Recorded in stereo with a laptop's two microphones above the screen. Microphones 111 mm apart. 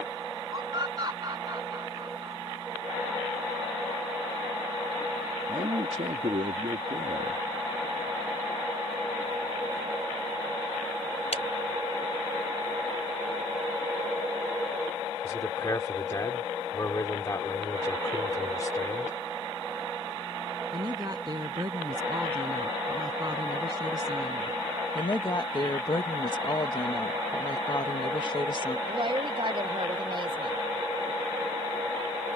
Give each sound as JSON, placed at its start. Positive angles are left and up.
{"t": 0.5, "sound": "a scream", "side_deg": -45}
{"t": 5.5, "sound": "a man speaking", "side_deg": -80}
{"t": 11.3, "sound": "a clap", "side_deg": 85}
{"t": 15.2, "sound": "a man speaking", "side_deg": 30}
{"t": 20.7, "sound": "a woman speaking", "side_deg": -35}
{"t": 24.9, "sound": "a woman speaking", "side_deg": 45}
{"t": 28.9, "sound": "a woman speaking", "side_deg": -50}